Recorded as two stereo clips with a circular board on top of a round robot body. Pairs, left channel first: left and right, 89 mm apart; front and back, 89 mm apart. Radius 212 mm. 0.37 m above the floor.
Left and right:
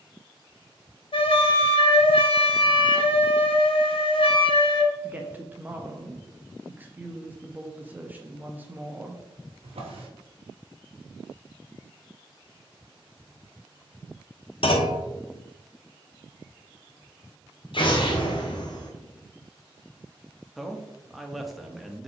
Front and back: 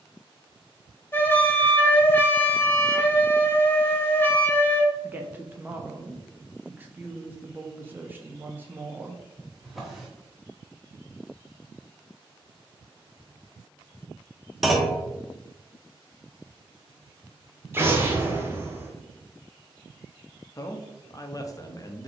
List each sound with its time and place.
1.1 s a flute: 70° left, 0.7 m
5.0 s a woman speaking: 135° right, 0.8 m
9.6 s a drawer: 95° right, 1.0 m
14.6 s a clunk: 90° left, 0.8 m
17.7 s an explosion: 115° left, 1.0 m
20.6 s a man speaking: straight ahead, 0.9 m